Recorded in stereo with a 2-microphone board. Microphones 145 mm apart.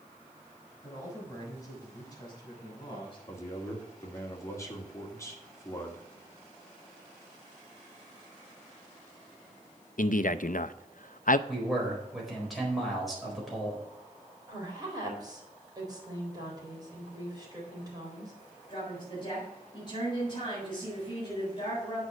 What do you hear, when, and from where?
0.8 s a man speaking: 20° left (ahead or behind), 5.5 m; by 3.2 s 35° left (ahead or behind), 5.5 m
3.3 s a man speaking: 20° left (ahead or behind), 2.5 m
10.0 s a man speaking: 70° left (ahead or behind), 0.5 m
11.5 s a man speaking: centre (ahead or behind), 4 m
14.5 s a woman speaking: 30° right (ahead or behind), 4 m
18.7 s a woman speaking: 35° left (ahead or behind), 4.5 m